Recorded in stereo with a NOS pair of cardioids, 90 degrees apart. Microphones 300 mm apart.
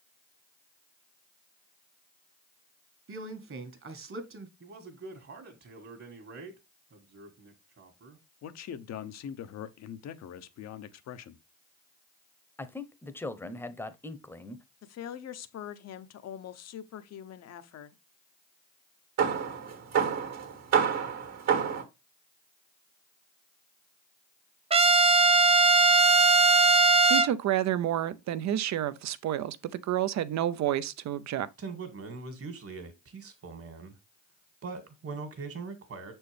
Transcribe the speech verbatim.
Feeling faint, I slipped and... He was a good-hearted tailor at any rate, observed Nick Chopper. What she had done seemed to her indecorous beyond expression. I think the children had got inkling. The failure spurred him to almost superhuman effort. He took rather more than his share of the spoils, but the girls had no voice to object. Tin Woodman was usually a peaceful man, but when occasion required,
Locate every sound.
3.1 s a man speaking: 45° right, 1.6 m
4.6 s a man speaking: 50° right, 1.7 m
8.4 s a man speaking: 70° left, 0.8 m
12.6 s a man speaking: 10° left, 0.9 m
14.8 s a woman speaking: 60° left, 0.8 m
19.2 s hammering: 65° right, 1.8 m
24.7 s a trumpet: 20° right, 0.6 m
27.1 s a woman speaking: 70° right, 0.6 m
31.6 s a man speaking: 55° right, 1.9 m